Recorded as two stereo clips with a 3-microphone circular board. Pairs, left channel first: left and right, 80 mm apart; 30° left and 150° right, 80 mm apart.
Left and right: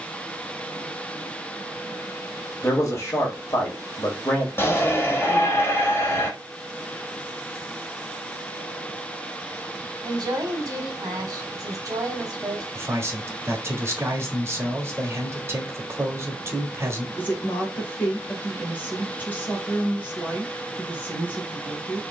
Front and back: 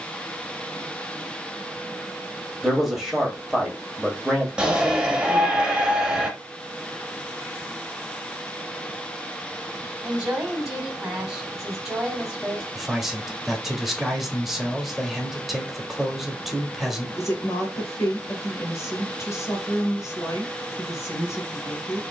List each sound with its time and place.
2.6 s a man speaking: 125° left, 1.5 m
4.6 s a shout: 140° left, 1.4 m
10.0 s a woman speaking: 65° right, 2 m
12.8 s a man speaking: 65° right, 1.0 m
17.2 s a woman speaking: 40° left, 1.4 m